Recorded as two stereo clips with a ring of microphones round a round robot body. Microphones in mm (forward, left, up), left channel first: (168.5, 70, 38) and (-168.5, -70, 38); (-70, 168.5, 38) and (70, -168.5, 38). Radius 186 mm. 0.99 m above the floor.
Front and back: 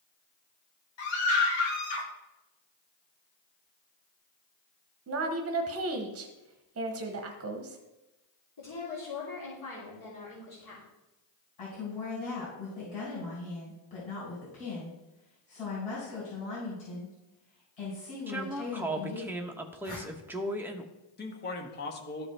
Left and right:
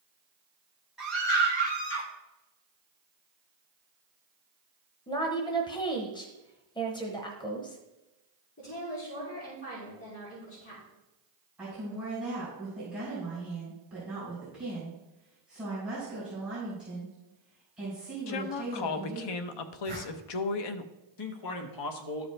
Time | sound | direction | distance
1.0 | a scream | 20° left | 1.8 m
5.1 | a woman speaking | 175° right | 1.0 m
8.6 | a woman speaking | 55° left | 3.5 m
11.6 | a woman speaking | 20° left | 4.5 m
18.3 | a woman speaking | 120° left | 0.8 m
19.8 | a whoosh | 45° left | 3 m
21.2 | a man speaking | 85° left | 1.2 m